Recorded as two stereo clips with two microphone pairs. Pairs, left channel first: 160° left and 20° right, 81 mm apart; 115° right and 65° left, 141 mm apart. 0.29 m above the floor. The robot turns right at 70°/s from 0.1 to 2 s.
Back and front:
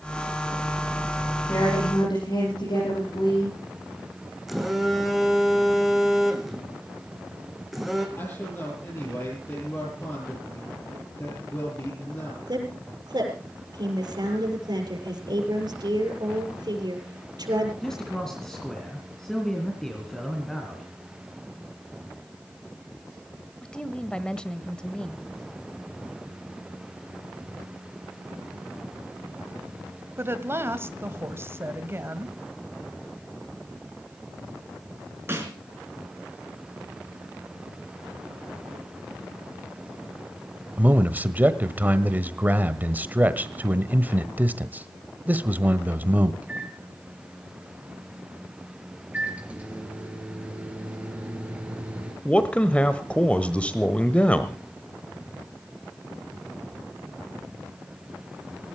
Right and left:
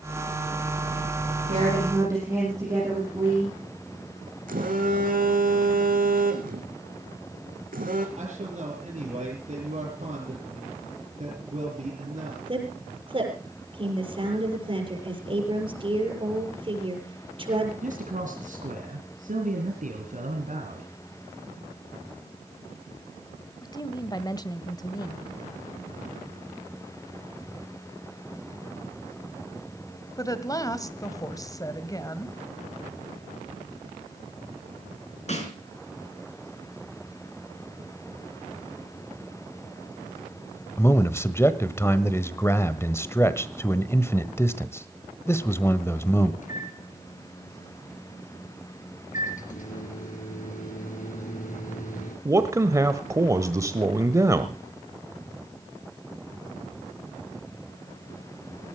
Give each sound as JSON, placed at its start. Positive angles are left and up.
{"t": 1.5, "sound": "a woman speaking", "azimuth_deg": 100, "distance_m": 9.5}
{"t": 4.5, "sound": "a phone buzzing", "azimuth_deg": 70, "distance_m": 2.5}
{"t": 8.2, "sound": "a man speaking", "azimuth_deg": 105, "distance_m": 8.0}
{"t": 12.5, "sound": "a woman speaking", "azimuth_deg": 15, "distance_m": 7.0}
{"t": 17.8, "sound": "a man speaking", "azimuth_deg": 80, "distance_m": 2.5}
{"t": 23.6, "sound": "a woman speaking", "azimuth_deg": -130, "distance_m": 1.1}
{"t": 30.2, "sound": "a woman speaking", "azimuth_deg": -65, "distance_m": 1.5}
{"t": 35.3, "sound": "a snare drum", "azimuth_deg": -80, "distance_m": 4.5}
{"t": 40.8, "sound": "a man speaking", "azimuth_deg": -65, "distance_m": 1.2}
{"t": 46.4, "sound": "a microwave", "azimuth_deg": -90, "distance_m": 4.0}
{"t": 52.2, "sound": "a man speaking", "azimuth_deg": 105, "distance_m": 1.0}